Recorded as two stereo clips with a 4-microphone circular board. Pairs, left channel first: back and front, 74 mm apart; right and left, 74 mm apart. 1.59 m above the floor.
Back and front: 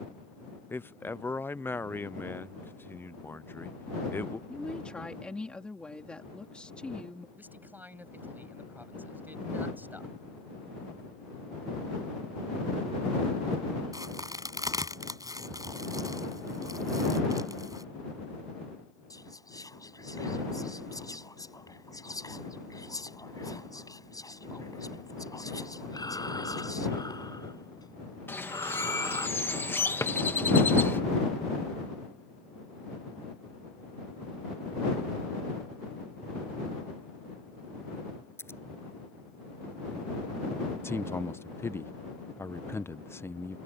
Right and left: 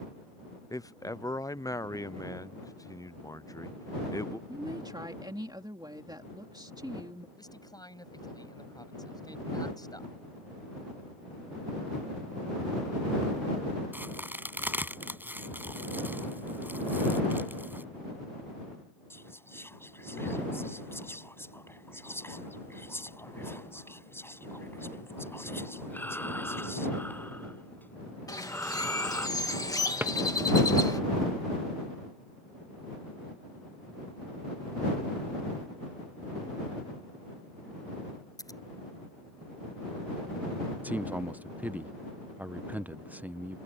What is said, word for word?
If ever I marry a man, continued Marjorie, it will... You may try any other way that looks to you... This decline of Italy and the provinces did not stop. Seems almost a pity I repented the same evening.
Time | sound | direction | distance
0.7 | a man speaking | 120° right | ?
4.5 | a woman speaking | 105° left | ?
7.4 | a man speaking | 65° right | ?
13.9 | a crack | 30° left | ?
19.1 | whispering | 145° right | ?
25.9 | breathing | 155° right | ?
28.3 | a bird | 120° right | ?
30.0 | a drawer | 145° left | ?
38.4 | scissors | 125° right | ?
40.8 | a man speaking | 145° left | ?